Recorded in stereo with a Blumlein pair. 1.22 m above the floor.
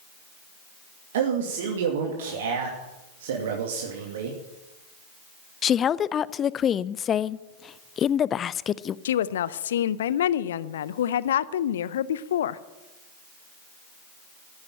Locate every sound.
1.1 s a man speaking: 55° right, 2.5 m
5.6 s a woman speaking: 25° left, 0.5 m
9.1 s a woman speaking: 60° left, 0.6 m